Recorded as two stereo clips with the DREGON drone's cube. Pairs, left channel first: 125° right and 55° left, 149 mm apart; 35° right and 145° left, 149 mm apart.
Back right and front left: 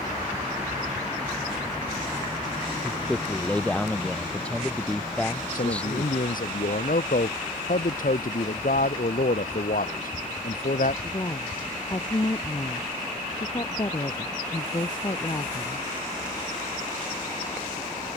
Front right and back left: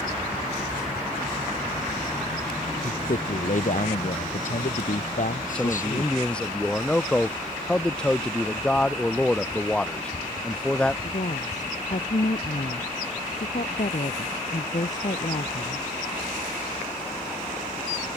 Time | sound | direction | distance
2.8 | a man speaking | 45° right | ?
5.5 | a man speaking | 115° right | ?
11.0 | a woman speaking | 65° right | ?